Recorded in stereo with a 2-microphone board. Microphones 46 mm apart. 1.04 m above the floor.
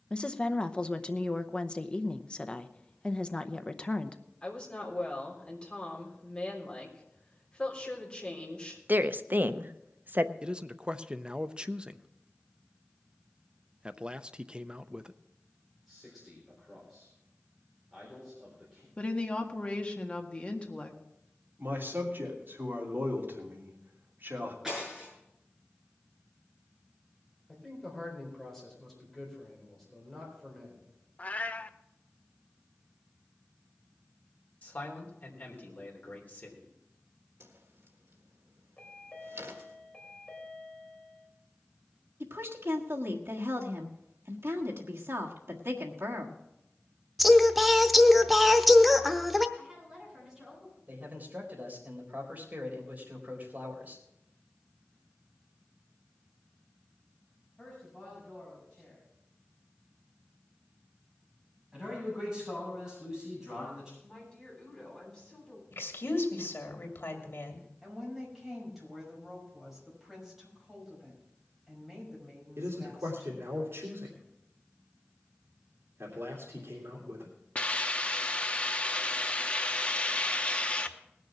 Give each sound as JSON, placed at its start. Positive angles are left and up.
{"t": 0.1, "sound": "a woman speaking", "side_deg": 20, "distance_m": 0.7}
{"t": 4.4, "sound": "a woman speaking", "side_deg": 20, "distance_m": 4.0}
{"t": 8.9, "sound": "a woman speaking", "side_deg": -45, "distance_m": 0.6}
{"t": 10.4, "sound": "a man speaking", "side_deg": -20, "distance_m": 0.5}
{"t": 15.9, "sound": "a man speaking", "side_deg": 0, "distance_m": 4.0}
{"t": 19.0, "sound": "a woman speaking", "side_deg": 25, "distance_m": 1.6}
{"t": 21.6, "sound": "a man speaking", "side_deg": -50, "distance_m": 3.0}
{"t": 24.6, "sound": "breaking glass", "side_deg": -10, "distance_m": 7.0}
{"t": 27.5, "sound": "a man speaking", "side_deg": 5, "distance_m": 4.0}
{"t": 31.2, "sound": "a cat meowing", "side_deg": 35, "distance_m": 0.5}
{"t": 34.6, "sound": "a man speaking", "side_deg": 35, "distance_m": 3.0}
{"t": 37.4, "sound": "a whoosh", "side_deg": -70, "distance_m": 1.6}
{"t": 38.8, "sound": "a chime", "side_deg": 25, "distance_m": 3.5}
{"t": 42.2, "sound": "a woman speaking", "side_deg": -75, "distance_m": 1.6}
{"t": 47.2, "sound": "singing", "side_deg": 0, "distance_m": 0.8}
{"t": 49.6, "sound": "a woman speaking", "side_deg": -5, "distance_m": 9.0}
{"t": 50.9, "sound": "a man speaking", "side_deg": -40, "distance_m": 4.0}
{"t": 57.6, "sound": "a man speaking", "side_deg": 15, "distance_m": 6.5}
{"t": 61.7, "sound": "a man speaking", "side_deg": -15, "distance_m": 8.0}
{"t": 64.0, "sound": "a woman speaking", "side_deg": 15, "distance_m": 9.0}
{"t": 65.7, "sound": "a woman speaking", "side_deg": 65, "distance_m": 2.5}
{"t": 67.8, "sound": "a woman speaking", "side_deg": -5, "distance_m": 5.5}
{"t": 72.6, "sound": "a man speaking", "side_deg": -70, "distance_m": 3.0}
{"t": 77.5, "sound": "a hiss", "side_deg": 30, "distance_m": 0.7}